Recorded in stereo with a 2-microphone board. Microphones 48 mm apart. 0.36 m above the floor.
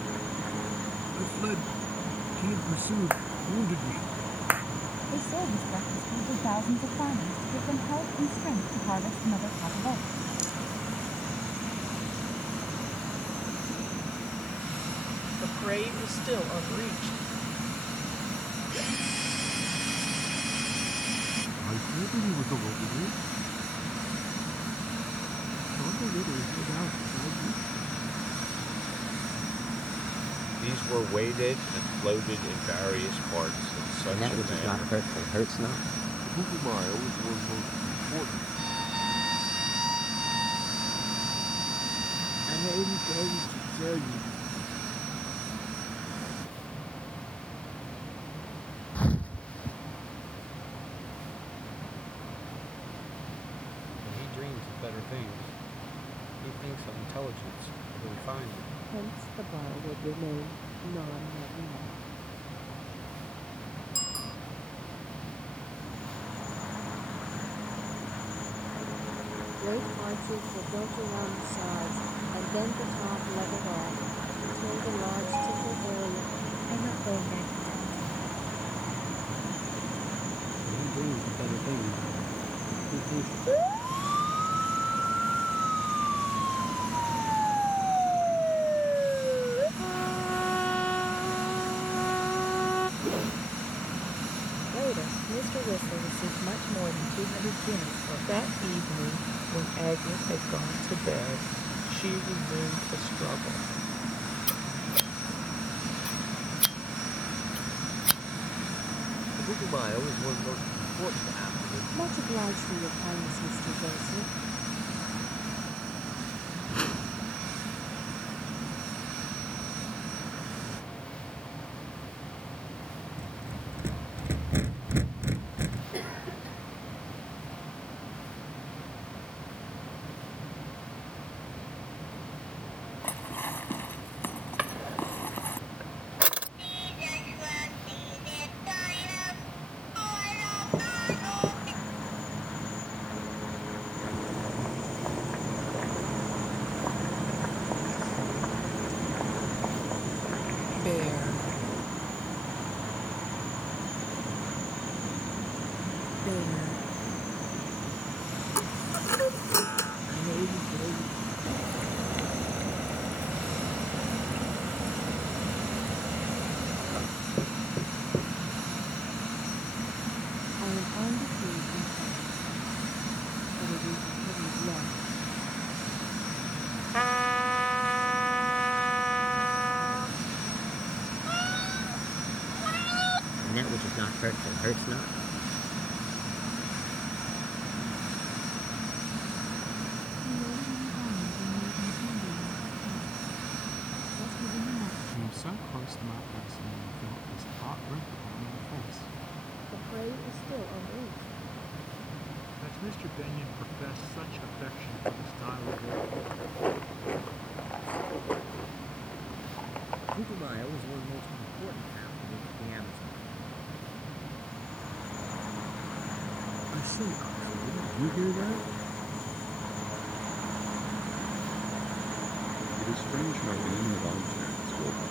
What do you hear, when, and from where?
1.2 s a man speaking: 40° right (ahead or behind)
3.1 s a clap: 35° right (ahead or behind)
5.1 s a woman speaking: 65° left (ahead or behind)
10.4 s a rattle: 15° right (ahead or behind)
15.4 s a woman speaking: 5° right (ahead or behind)
18.7 s a drill: 5° right (ahead or behind)
21.6 s a man speaking: 40° left (ahead or behind)
25.7 s a man speaking: 35° left (ahead or behind)
30.6 s a man speaking: 15° right (ahead or behind)
34.1 s a man speaking: 10° left (ahead or behind)
36.2 s a man speaking: 45° right (ahead or behind)
38.6 s a violin: 15° right (ahead or behind)
42.5 s a man speaking: 30° left (ahead or behind)
49.0 s a thud: 30° left (ahead or behind)
54.0 s a man speaking: 35° right (ahead or behind)
58.9 s a woman speaking: 60° right (ahead or behind)
64.0 s a bicycle bell: 5° right (ahead or behind)
69.6 s a woman speaking: 80° right
75.2 s a ringtone: 70° right (ahead or behind)
76.7 s a woman speaking: 45° left (ahead or behind)
80.7 s a man speaking: 60° right (ahead or behind)
83.5 s a siren: 15° left (ahead or behind); by 89.7 s 5° right (ahead or behind)
89.8 s a trumpet: 30° left (ahead or behind)
93.0 s a whoosh: 30° right (ahead or behind)
94.7 s a woman speaking: 40° left (ahead or behind)
98.3 s a woman speaking: 25° right (ahead or behind)
104.5 s scissors: 5° right (ahead or behind)
109.4 s a man speaking: 30° left (ahead or behind)
112.0 s a woman speaking: 70° right (ahead or behind)
116.7 s a whoosh: 20° left (ahead or behind)
123.2 s a rattle: 60° right (ahead or behind)
125.9 s a cough: 30° right (ahead or behind)
133.0 s dishes clattering: 55° left (ahead or behind)
134.6 s a drawer: 30° right (ahead or behind)
136.6 s singing: 20° right (ahead or behind)
140.7 s knocking: 40° right (ahead or behind)
144.0 s boiling: centre (ahead or behind)
150.8 s a woman speaking: 10° left (ahead or behind)
156.2 s a woman speaking: 60° left (ahead or behind)
158.6 s a chime: 70° left (ahead or behind)
160.1 s a man speaking: 30° right (ahead or behind)
161.4 s frying: 50° right (ahead or behind)
167.4 s knocking: 75° left (ahead or behind)
170.6 s a woman speaking: 45° right (ahead or behind)
176.9 s a trumpet: 15° left (ahead or behind)
181.3 s a cat meowing: 20° left (ahead or behind)
183.4 s a man speaking: 45° left (ahead or behind)
190.2 s a woman speaking: 65° right (ahead or behind)
195.0 s a man speaking: 15° right (ahead or behind)
199.7 s a woman speaking: 70° right (ahead or behind)
202.6 s a man speaking: 25° right (ahead or behind)
204.9 s dishes clattering: 35° left (ahead or behind)
210.1 s a man speaking: 50° right (ahead or behind)
216.7 s a man speaking: 60° right (ahead or behind)
222.8 s a man speaking: 20° left (ahead or behind)